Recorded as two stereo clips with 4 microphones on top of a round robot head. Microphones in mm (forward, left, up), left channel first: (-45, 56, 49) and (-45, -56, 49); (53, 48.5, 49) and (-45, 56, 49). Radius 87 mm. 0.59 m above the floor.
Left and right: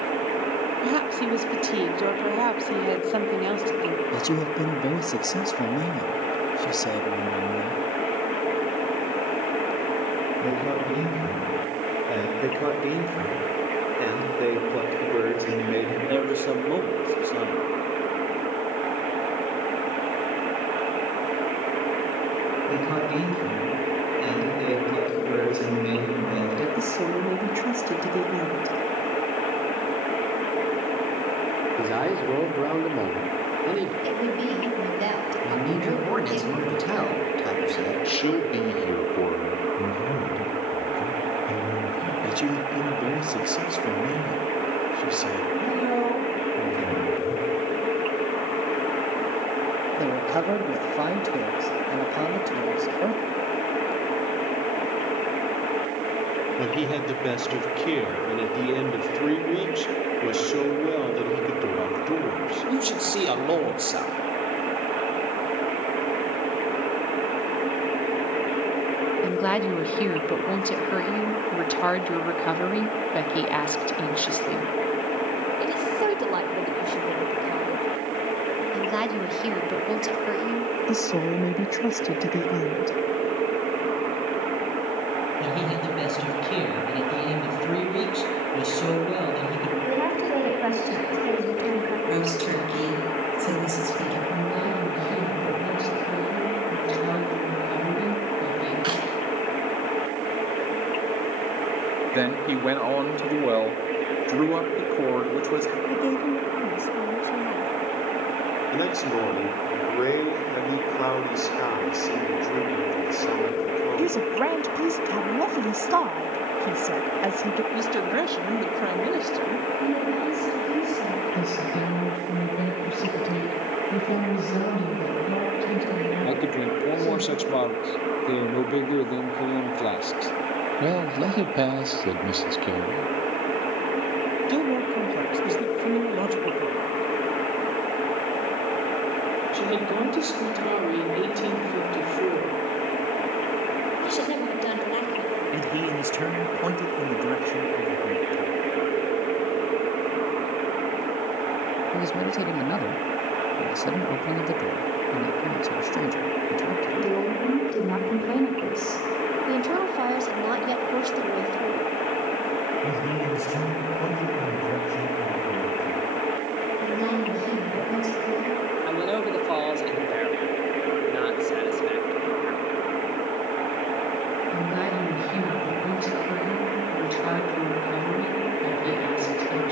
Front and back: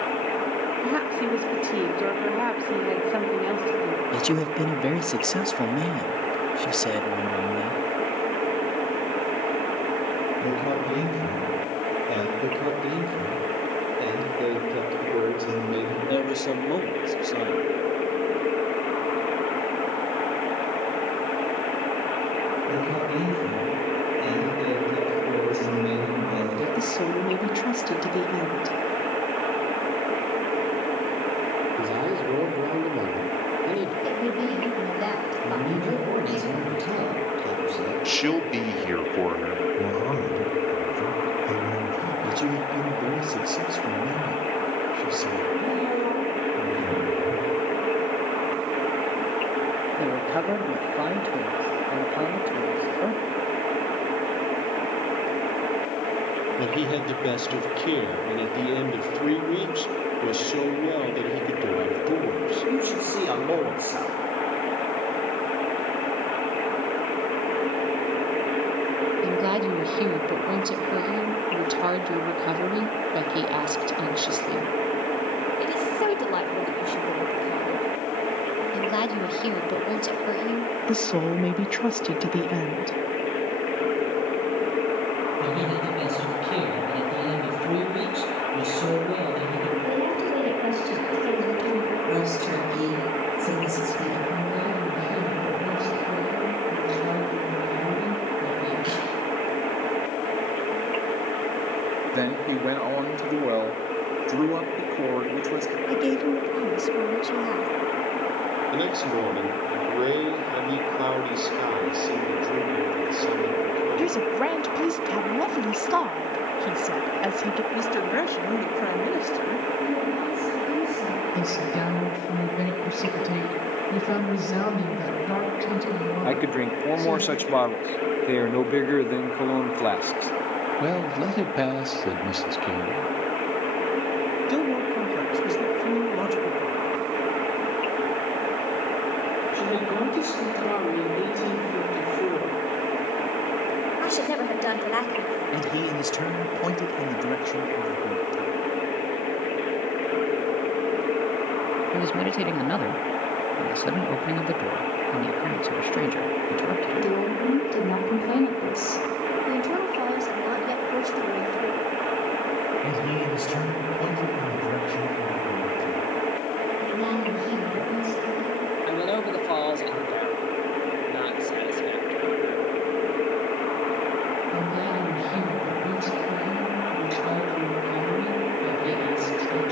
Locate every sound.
0.8 s a woman speaking: 110° right, 1.4 m
4.1 s a man speaking: 75° left, 0.7 m
10.4 s a man speaking: 5° right, 3.5 m
12.4 s a man speaking: 160° right, 2.5 m
16.1 s a man speaking: 25° right, 1.3 m
22.7 s a man speaking: 170° right, 7 m
26.8 s a woman speaking: 25° right, 1.5 m
31.8 s a man speaking: 165° right, 1.6 m
34.0 s a woman speaking: 100° right, 4 m
35.4 s a man speaking: straight behind, 5.5 m
38.0 s a man speaking: 85° left, 1.6 m
39.8 s a man speaking: 55° left, 3 m
42.2 s a man speaking: 170° right, 1.5 m
45.6 s a man speaking: 155° right, 6.5 m
50.0 s a man speaking: 125° right, 1.4 m
56.6 s a man speaking: 5° right, 1.7 m
62.7 s a man speaking: 115° right, 2 m
69.2 s a woman speaking: 165° left, 1.0 m
75.6 s a woman speaking: 40° right, 2 m
78.7 s a woman speaking: 5° right, 1.2 m
80.9 s a woman speaking: 65° left, 0.6 m
85.4 s a man speaking: 175° left, 7 m
89.8 s a woman speaking: 160° right, 4.5 m
92.1 s a woman speaking: 115° right, 9.5 m
94.3 s a woman speaking: 130° right, 9 m
98.8 s a clap: 135° right, 6 m
102.1 s a man speaking: 145° right, 1.2 m
105.9 s a woman speaking: 90° left, 0.7 m
108.7 s a man speaking: 145° left, 3 m
114.0 s a woman speaking: 115° right, 0.7 m
117.7 s a woman speaking: 50° right, 1.3 m
119.8 s a woman speaking: 110° right, 9 m
121.3 s a woman speaking: 60° left, 5.5 m
126.2 s a man speaking: 65° left, 1.1 m
130.8 s a man speaking: 95° right, 0.9 m
134.5 s a man speaking: 100° right, 1.0 m
139.5 s a woman speaking: 70° right, 1.9 m
144.0 s a woman speaking: 60° left, 3.5 m
145.5 s a man speaking: 30° right, 0.7 m
151.9 s a man speaking: 60° left, 0.8 m
157.0 s a woman speaking: 5° left, 1.8 m
159.5 s a woman speaking: 135° right, 1.9 m
162.8 s a man speaking: 20° left, 3 m
166.8 s a woman speaking: 150° right, 9 m
168.9 s a man speaking: 10° right, 1.7 m
174.5 s a woman speaking: 165° right, 9 m